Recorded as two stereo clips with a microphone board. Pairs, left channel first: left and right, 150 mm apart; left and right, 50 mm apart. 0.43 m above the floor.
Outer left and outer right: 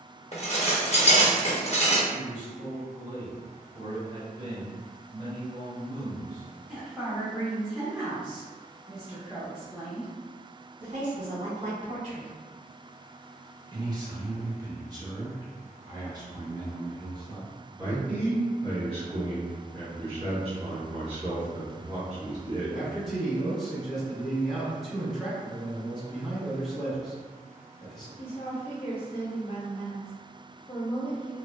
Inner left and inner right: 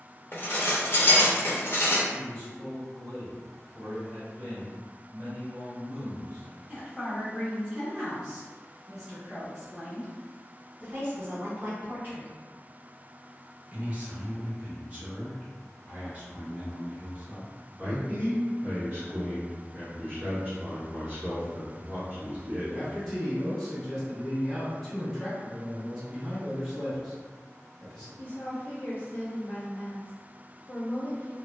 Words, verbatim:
He was full of glee, for it had been many long moons. "At Farmer Green's henhouse," Mister Crow explained. "The face was a lifelike portrait." "Any sign we've been observed?" I asked my men on the hillside. "Might be," I exclaimed, after satisfying myself that the fox was dead. After tea, Oak suggested leading out the two intractable animals behind other sledges. But the... "We saw a figure standing by the mounds. For a moment he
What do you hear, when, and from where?
0.3 s dishes clattering: 45° left (ahead or behind), 0.7 m
2.1 s a man speaking: 40° right (ahead or behind), 1.6 m
6.7 s a woman speaking: 5° right (ahead or behind), 0.9 m
10.8 s a woman speaking: 45° right (ahead or behind), 1.8 m
13.7 s a man speaking: 30° right (ahead or behind), 0.8 m
17.8 s a man speaking: 40° right (ahead or behind), 1.8 m
22.7 s a man speaking: centre (ahead or behind), 0.7 m
28.2 s a woman speaking: 40° left (ahead or behind), 0.9 m